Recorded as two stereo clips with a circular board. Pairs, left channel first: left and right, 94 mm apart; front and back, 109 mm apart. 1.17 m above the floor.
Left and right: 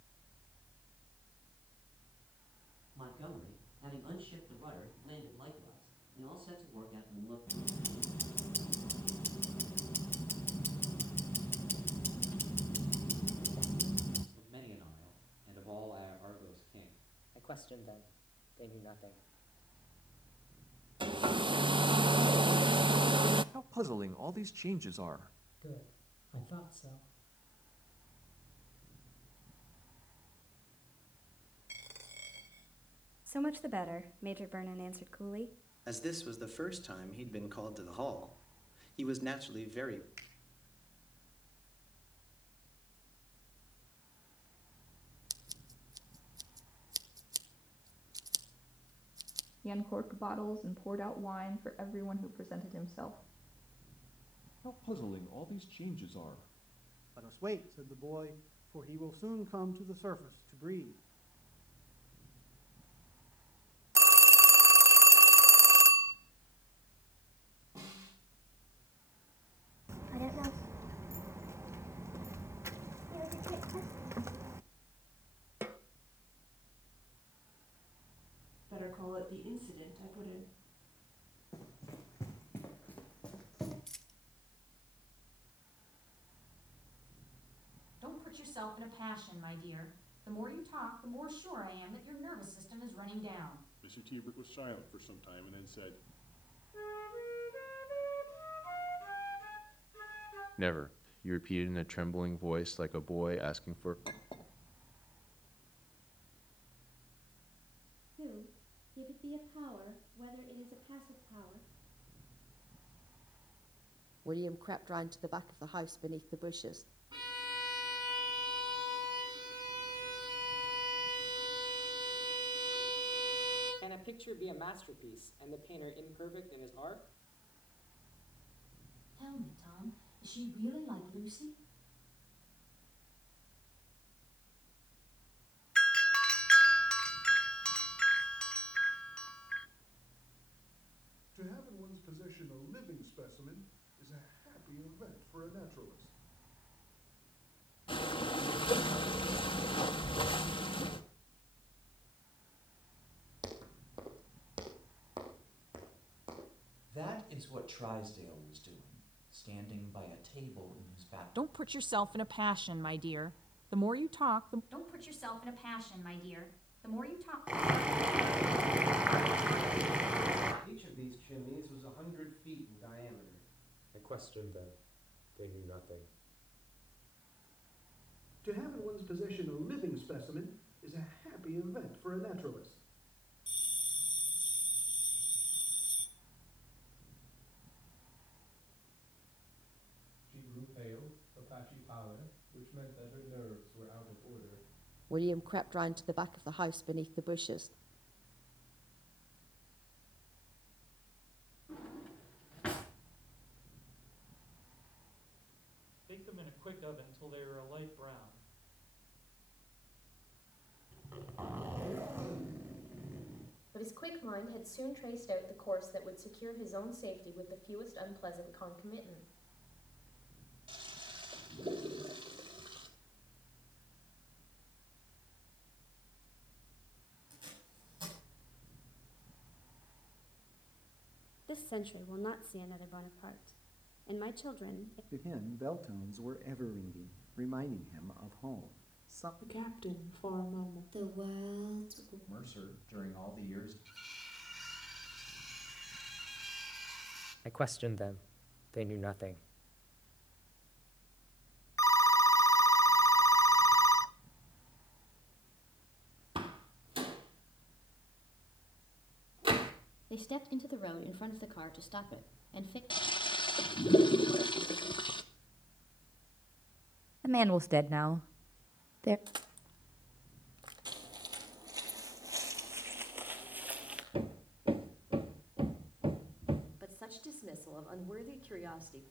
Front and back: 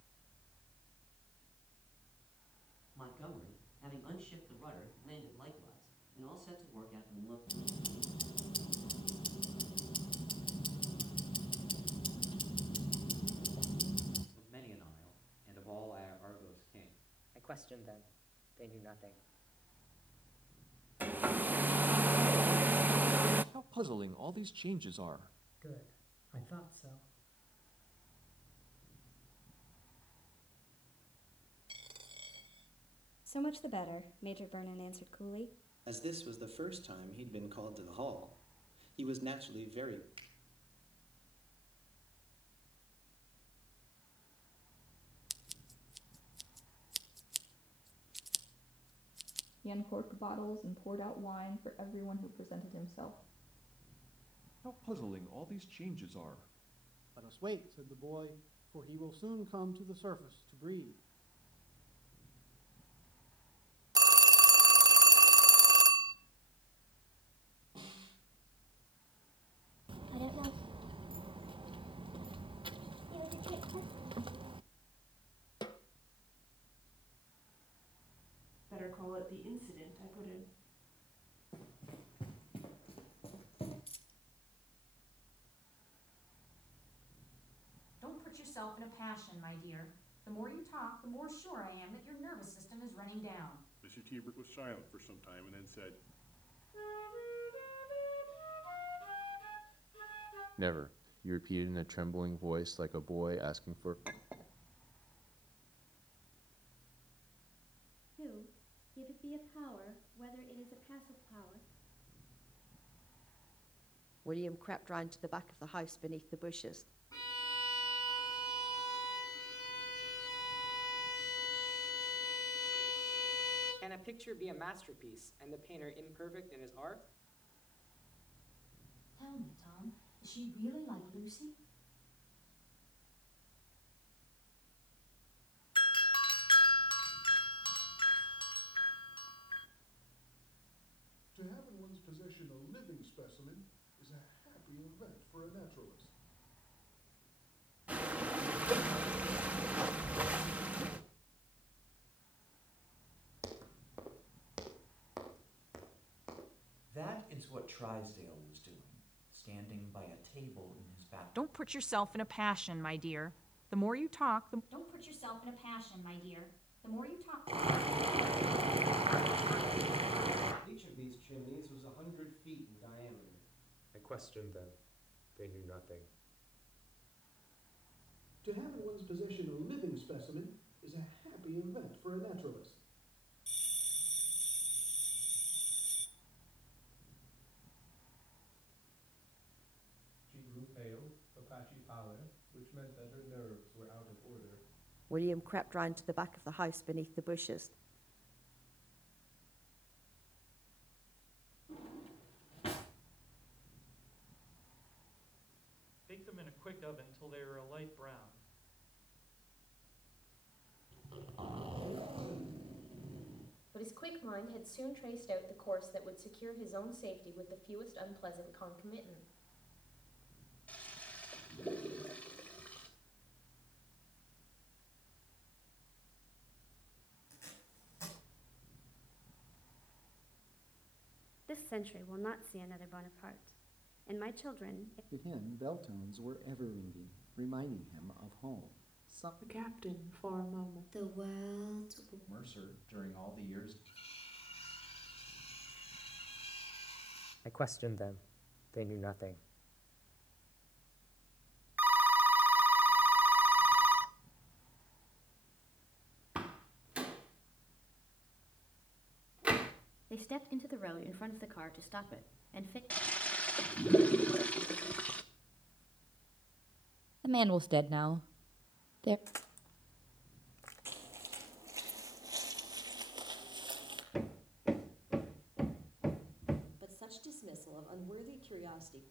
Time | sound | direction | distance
3.0 | a man speaking | 75° right | 10 m
7.5 | ticking | 25° left | 1.6 m
14.3 | a man speaking | 70° right | 3 m
17.4 | a man speaking | 100° left | 2 m
21.0 | a hair dryer | 110° right | 0.7 m
23.5 | a man speaking | 145° right | 1.0 m
25.6 | a woman speaking | 75° left | 4.5 m
31.7 | a dropped coin | 150° right | 2 m
33.3 | a woman speaking | 20° right | 1.6 m
35.9 | a man speaking | 175° right | 2.5 m
40.2 | a finger snap | 145° right | 5 m
45.3 | scissors | 90° right | 0.7 m
49.6 | a woman speaking | 15° left | 1.6 m
54.6 | a man speaking | 90° left | 1.2 m
57.2 | a man speaking | 140° right | 1.4 m
64.0 | a phone ringing | 135° right | 0.7 m
67.8 | a snare drum | 140° right | 8 m
69.9 | a child speaking | 145° right | 0.6 m
75.6 | a snare drum | 30° right | 1.0 m
78.7 | a woman speaking | 105° right | 8.5 m
81.5 | running footsteps | 40° left | 5.5 m
83.9 | a dropped coin | 5° left | 1.4 m
88.0 | a woman speaking | 60° right | 6.5 m
93.8 | a man speaking | 70° left | 1.9 m
96.7 | a flute | 30° left | 4 m
100.6 | a man speaking | 165° left | 0.6 m
104.0 | a clink | 105° left | 1.7 m
108.2 | a woman speaking | 75° right | 3 m
114.2 | a woman speaking | 80° right | 0.9 m
117.1 | a violin | 55° right | 9.5 m
123.8 | a man speaking | 85° left | 2.5 m
129.2 | a woman speaking | 55° right | 9.5 m
135.8 | a doorbell | 10° left | 0.8 m
141.3 | a man speaking | 35° right | 5.5 m
147.9 | breathing | 105° left | 1.4 m
153.4 | footsteps | 120° right | 3.5 m
156.9 | a man speaking | 110° right | 6.5 m
161.3 | a woman speaking | 100° right | 0.6 m
164.7 | a woman speaking | straight ahead | 7.5 m
167.5 | boiling | 165° right | 4 m
170.6 | a man speaking | 10° left | 7.5 m
173.9 | a man speaking | 95° right | 3 m
178.4 | a man speaking | 160° right | 3.5 m
183.5 | a bell | 85° left | 1.7 m
190.3 | a man speaking | 95° right | 6 m
195.1 | a woman speaking | 115° right | 0.7 m
201.7 | a drawer | 10° left | 7.5 m
206.1 | a man speaking | 85° right | 4 m
210.9 | a zipper | 155° right | 6 m
213.7 | a woman speaking | 40° left | 6 m
220.7 | a toilet flushing | 75° right | 3 m
227.3 | tape being pulled | 65° right | 8 m
231.5 | a woman speaking | 75° left | 1.7 m
235.1 | a man speaking | 145° right | 1.8 m
239.4 | a woman speaking | 95° left | 2.5 m
240.9 | a woman speaking | 95° right | 2.5 m
242.3 | a man speaking | 40° left | 6.5 m
243.8 | cutlery clinking | straight ahead | 2.5 m
247.4 | a man speaking | straight ahead | 0.6 m
251.8 | a phone ringing | 115° left | 0.5 m
256.4 | a door slam | 100° right | 2.5 m
260.1 | a woman speaking | 75° left | 1.8 m
262.9 | a toilet flushing | 75° left | 1.1 m
267.2 | a woman speaking | 145° right | 0.5 m
269.3 | crushing | 60° right | 1.0 m
270.9 | footsteps | 115° right | 2.5 m
274.1 | hammering | 90° right | 1.4 m
276.8 | a woman speaking | 160° right | 3 m